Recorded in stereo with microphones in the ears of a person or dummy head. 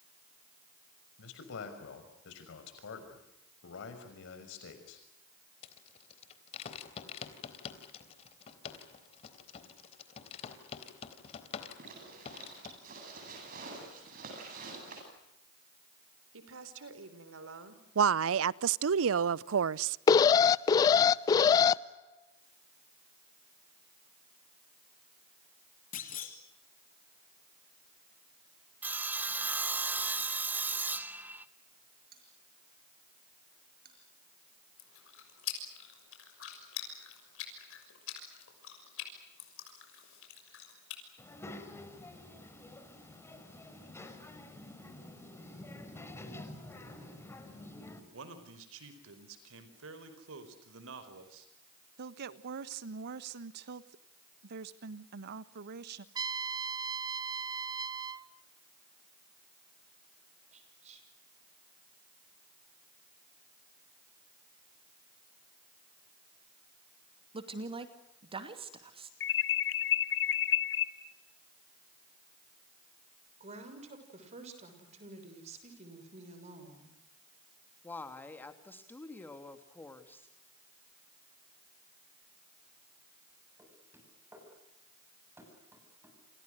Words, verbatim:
Mister Blackwell, Mister Gaunt's partner, arrived from the United States. You passed her evening alone? Why, at the studio, of course. Chieftains came fairly close to the Nautilus. He'll get worse and worse until th- there's been an operation. Looked to me like dye stuffs. Graham took the first opportunity of speaking with me alone. Why, at the studio, of course.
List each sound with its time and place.
1.2 s a man speaking: 80° left, 6 m
5.6 s a rattle: 35° left (ahead or behind), 3.5 m
11.8 s a zipper: 50° right (ahead or behind), 10 m
16.3 s a woman speaking: 85° right, 4 m
17.9 s a woman speaking: 85° right, 0.6 m
20.1 s an alarm: 25° left (ahead or behind), 0.6 m
25.9 s a clunk: 50° left (ahead or behind), 2.5 m
28.8 s sawing: 10° right (ahead or behind), 0.8 m
32.1 s a bell: 55° right (ahead or behind), 5.5 m
34.8 s chewing: 85° left, 6.5 m
41.2 s a child speaking: 20° left (ahead or behind), 5 m
48.1 s a man speaking: 85° right, 5 m
52.0 s a woman speaking: 60° right (ahead or behind), 1.2 m
56.1 s a trumpet: 25° right (ahead or behind), 0.9 m
60.5 s whispering: 40° right (ahead or behind), 6.5 m
67.3 s a woman speaking: 30° right (ahead or behind), 2.5 m
69.2 s an alarm: 75° left (ahead or behind), 1.7 m
73.4 s a woman speaking: 40° right (ahead or behind), 6.5 m
77.8 s a woman speaking: 15° left (ahead or behind), 3 m
83.6 s knocking: 10° right (ahead or behind), 7.5 m